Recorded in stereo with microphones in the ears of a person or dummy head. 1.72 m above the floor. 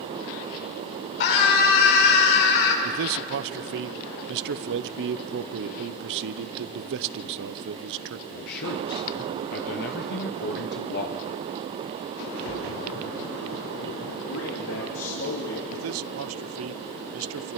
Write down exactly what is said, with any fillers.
With this apostrophe, Mister Fledgeby appropriately proceeded to divest himself of his turkey. Assurance, I've done everything according to law. With this apostrophe, Mister Fledgeby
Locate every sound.
1.2 s a scream: 65° left (ahead or behind), 5.5 m
2.9 s a man speaking: 65° right (ahead or behind), 0.7 m
8.3 s a man speaking: 55° left (ahead or behind), 1.3 m
12.4 s a splash: 85° left, 0.7 m
14.3 s a man speaking: 85° left, 3 m
15.7 s a man speaking: 85° right, 0.7 m